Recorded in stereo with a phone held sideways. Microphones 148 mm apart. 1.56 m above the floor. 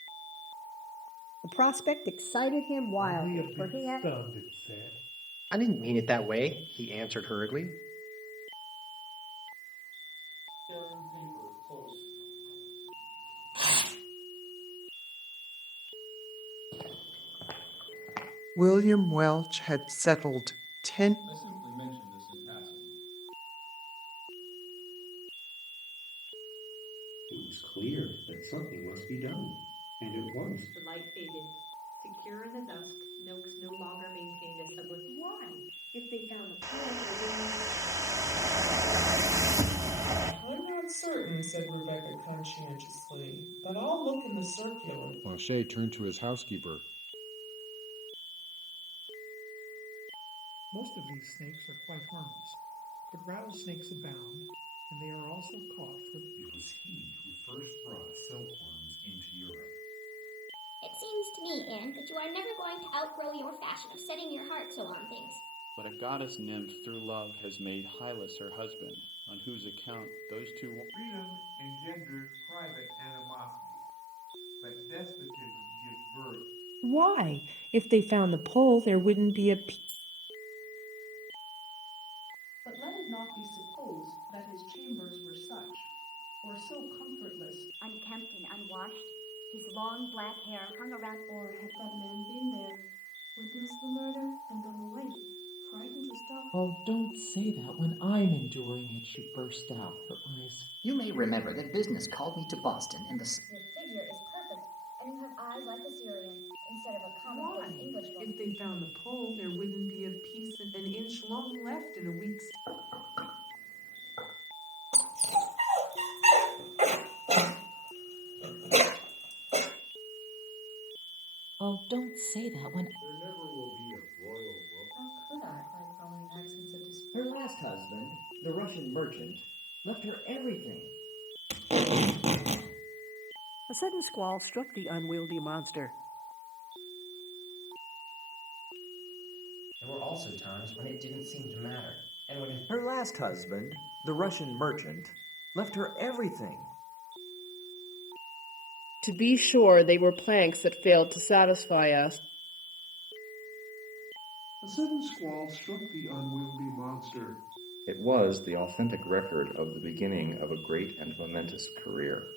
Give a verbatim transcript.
The prospect excited him wildly, for he had... I didn't mean it that way, he answered hurriedly. William Welch had settled ten... I simply mentioned this in passing. It was clear that something must be done, and it was. The light faded. Secure in the dusk, Noakes no longer maintained a sublet. Why? If they found a plan, I'm not certain, said Rebecca conscientiously, but I'll look in the circular. Planchet turned to his housekeeper. Most of these snakes are quite harmless, but rattlesnakes abound, and they are also caught for... It was he who first brought silkworms into Europe. It seems to me, Anne, that you are never going to outgrow your fashion of setting your heart so on things. But a goddess nymph through love has made Hylas her husband, on whose account those two... Freedom engenders private animosity, but despotism gives birth. Why? If they found the pole, there wouldn't be a... Pe- But let it not be supposed that his chambers were such, or so comfortless. Unkempt and unwashed, his long black hair hung around. Or had that man been there, witnessed the murder, and gone away, frightened to stop? Oh, don't say that when I'm enduring it, she burst out, her eyes. You may remember that business called me to Boston in the... Your figure is perfect, and you have eyes like a Syrian, instead of a commonplace English one. If they found the pole, there wouldn't be a piece of an inch long left in a week's... Oh, don't say that when... There never will be a royal book. How could I? cried Pollyanna in such a... Her last husband, the Russian merchant, left her everything. A sudden squall struck the unwieldy monster. There were also times when it didn't seem to matter, and when... Her last husband, the Russian merchant, left her everything. To be sure, they were planks that failed to satisfy us. A sudden squall struck the unwieldy monster. It was the authentic record of the beginning of a great and momentous career.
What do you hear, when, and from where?
1.4 s a woman speaking: 55° left (ahead or behind), 0.5 m; by 4.0 s 10° left (ahead or behind), 1.4 m
3.0 s a man speaking: 85° left, 1.5 m
5.5 s a man speaking: 5° right (ahead or behind), 1.5 m
10.7 s tearing paper: 35° right (ahead or behind), 6.5 m
16.7 s footsteps: 35° left (ahead or behind), 2 m; by 18.3 s 5° left (ahead or behind), 3 m
18.6 s a woman speaking: centre (ahead or behind), 0.7 m
21.2 s a man speaking: 35° right (ahead or behind), 8 m
27.3 s a man speaking: 70° left (ahead or behind), 3.5 m
30.8 s a woman speaking: 10° left (ahead or behind), 5.5 m
35.1 s a woman speaking: 70° left (ahead or behind), 3.5 m
36.6 s a whoosh: 25° right (ahead or behind), 1.7 m
40.4 s a woman speaking: 55° left (ahead or behind), 6 m
45.2 s a man speaking: 45° right (ahead or behind), 0.6 m
50.7 s a man speaking: 85° right, 1.6 m
56.4 s a man speaking: 15° left (ahead or behind), 7.5 m
60.8 s a woman speaking: 40° left (ahead or behind), 2.5 m
65.8 s a man speaking: 40° right (ahead or behind), 1.2 m
70.9 s a man speaking: 20° left (ahead or behind), 8.5 m
76.8 s a woman speaking: 55° right (ahead or behind), 0.7 m
79.9 s a dropped coin: 40° left (ahead or behind), 4 m
82.7 s a woman speaking: 30° left (ahead or behind), 8.5 m
87.8 s a woman speaking: 10° left (ahead or behind), 3 m
91.3 s a woman speaking: 25° right (ahead or behind), 7 m
96.5 s a woman speaking: 40° left (ahead or behind), 1.3 m
100.8 s a man speaking: 30° left (ahead or behind), 3 m
103.5 s a woman speaking: 30° right (ahead or behind), 8 m
107.2 s a woman speaking: 5° right (ahead or behind), 5.5 m
112.7 s knocking: 30° left (ahead or behind), 7 m
114.9 s a dog barking: 50° right (ahead or behind), 2.5 m
121.6 s a woman speaking: 40° right (ahead or behind), 1.1 m
123.0 s a man speaking: 5° right (ahead or behind), 6 m
125.0 s a woman speaking: 30° left (ahead or behind), 7.5 m
127.1 s a man speaking: 85° left, 2.5 m
131.5 s tape being pulled: 50° right (ahead or behind), 2.0 m
133.7 s a man speaking: 15° left (ahead or behind), 0.7 m
139.8 s a man speaking: 25° left (ahead or behind), 10 m
142.7 s a man speaking: 20° left (ahead or behind), 1.6 m
149.0 s a woman speaking: 75° left (ahead or behind), 0.7 m
154.6 s a man speaking: 5° right (ahead or behind), 5 m
157.9 s a man speaking: 75° right (ahead or behind), 1.6 m